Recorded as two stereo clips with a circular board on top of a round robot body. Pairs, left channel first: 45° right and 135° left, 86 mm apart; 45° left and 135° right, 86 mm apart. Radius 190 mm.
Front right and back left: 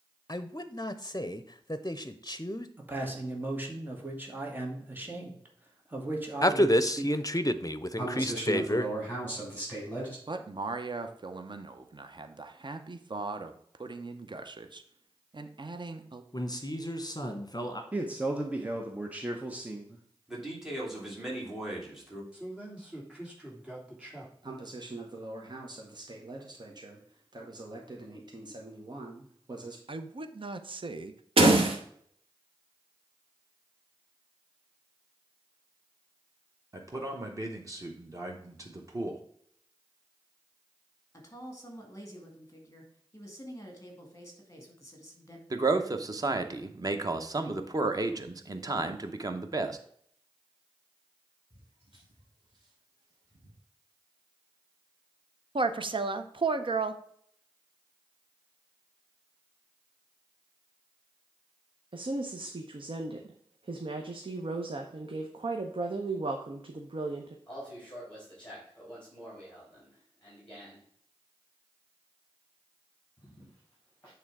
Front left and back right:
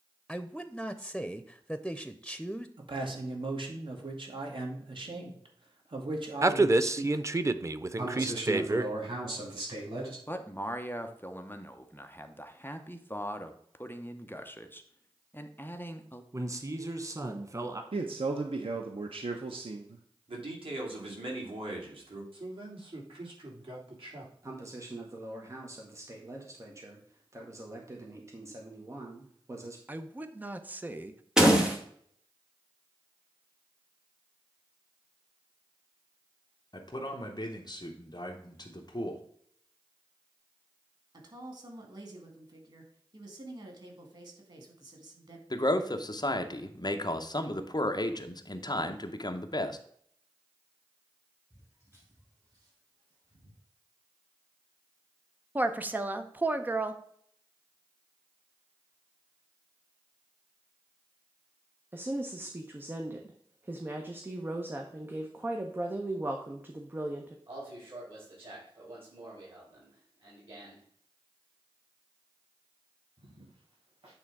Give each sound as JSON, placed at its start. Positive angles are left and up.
{"t": 0.3, "sound": "a man speaking", "azimuth_deg": -35, "distance_m": 0.7}
{"t": 2.8, "sound": "a man speaking", "azimuth_deg": -155, "distance_m": 1.9}
{"t": 6.4, "sound": "a man speaking", "azimuth_deg": -85, "distance_m": 0.7}
{"t": 8.0, "sound": "a man speaking", "azimuth_deg": -115, "distance_m": 5.0}
{"t": 10.3, "sound": "a man speaking", "azimuth_deg": 110, "distance_m": 0.9}
{"t": 16.3, "sound": "a man speaking", "azimuth_deg": -85, "distance_m": 1.3}
{"t": 17.9, "sound": "a man speaking", "azimuth_deg": -150, "distance_m": 0.8}
{"t": 20.3, "sound": "a man speaking", "azimuth_deg": -135, "distance_m": 2.5}
{"t": 22.3, "sound": "a man speaking", "azimuth_deg": -145, "distance_m": 3.5}
{"t": 24.4, "sound": "a man speaking", "azimuth_deg": 170, "distance_m": 1.4}
{"t": 29.9, "sound": "a man speaking", "azimuth_deg": 155, "distance_m": 0.8}
{"t": 31.4, "sound": "a door slam", "azimuth_deg": 145, "distance_m": 1.2}
{"t": 36.7, "sound": "a man speaking", "azimuth_deg": 85, "distance_m": 1.1}
{"t": 41.1, "sound": "a woman speaking", "azimuth_deg": -100, "distance_m": 2.0}
{"t": 45.5, "sound": "a man speaking", "azimuth_deg": 90, "distance_m": 0.8}
{"t": 51.5, "sound": "footsteps", "azimuth_deg": 125, "distance_m": 1.0}
{"t": 55.5, "sound": "a woman speaking", "azimuth_deg": 155, "distance_m": 0.8}
{"t": 61.9, "sound": "a woman speaking", "azimuth_deg": 160, "distance_m": 0.8}
{"t": 67.5, "sound": "a man speaking", "azimuth_deg": -120, "distance_m": 3.5}
{"t": 73.2, "sound": "footsteps", "azimuth_deg": -120, "distance_m": 5.0}